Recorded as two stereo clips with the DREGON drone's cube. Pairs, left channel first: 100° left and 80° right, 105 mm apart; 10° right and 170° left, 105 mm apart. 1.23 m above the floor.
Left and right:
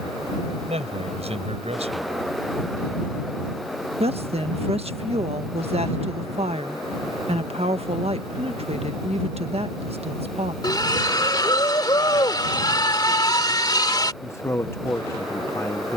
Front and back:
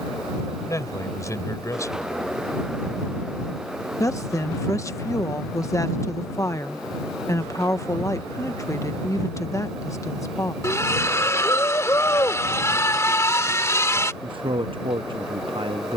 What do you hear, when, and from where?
0.7 s a man speaking: 70° right
4.0 s a woman speaking: 70° right
10.6 s a splash: 50° left
14.2 s a man speaking: 155° left